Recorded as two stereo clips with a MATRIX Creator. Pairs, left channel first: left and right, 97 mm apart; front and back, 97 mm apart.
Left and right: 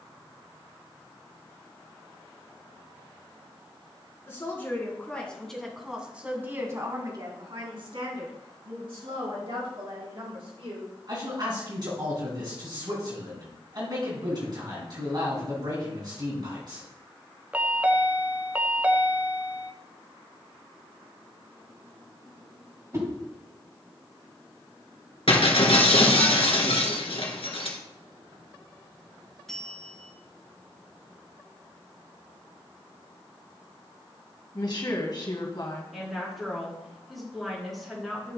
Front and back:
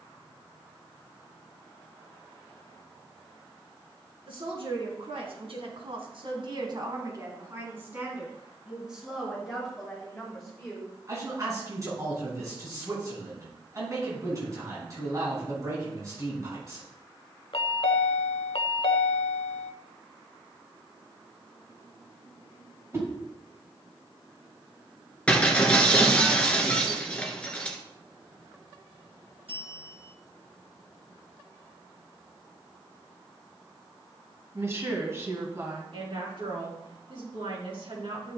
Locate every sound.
4.3 s a woman speaking: 155° left, 3 m; by 10.9 s 85° right, 5.5 m
11.1 s a man speaking: 130° right, 3.5 m
17.5 s a chime: 15° right, 0.5 m
22.9 s a whoosh: 135° right, 2 m
25.3 s breaking glass: 80° left, 1.6 m
29.5 s a bell: 175° left, 4 m
34.5 s a woman speaking: 120° left, 2.5 m
35.9 s a woman speaking: straight behind, 4.5 m